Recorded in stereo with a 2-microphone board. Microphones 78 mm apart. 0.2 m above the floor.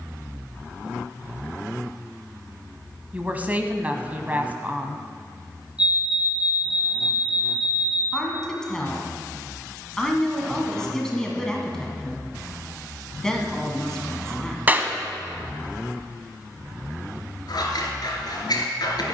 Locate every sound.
3.1 s a woman speaking: 20° right (ahead or behind), 1.1 m
5.8 s a fire alarm: 15° right (ahead or behind), 3 m
8.1 s a woman speaking: 10° left (ahead or behind), 1.7 m
14.7 s a clap: 25° right (ahead or behind), 0.9 m
17.5 s scissors: 70° left (ahead or behind), 2 m